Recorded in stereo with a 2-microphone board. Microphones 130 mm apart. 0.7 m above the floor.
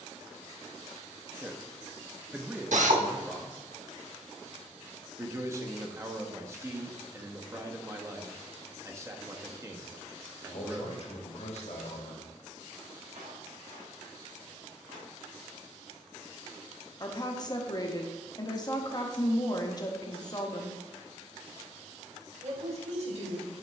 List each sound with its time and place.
1.4 s a man speaking: 15° right (ahead or behind), 0.7 m; by 3.7 s 5° right (ahead or behind), 1.0 m
2.7 s a drill: 70° right (ahead or behind), 0.8 m
5.2 s a man speaking: 20° right (ahead or behind), 0.8 m
10.5 s a man speaking: 55° left (ahead or behind), 1.6 m
13.0 s footsteps: 65° right (ahead or behind), 2 m; by 15.1 s 80° right, 4.5 m
17.0 s a woman speaking: 30° left (ahead or behind), 0.9 m
22.4 s a woman speaking: 55° right (ahead or behind), 2.5 m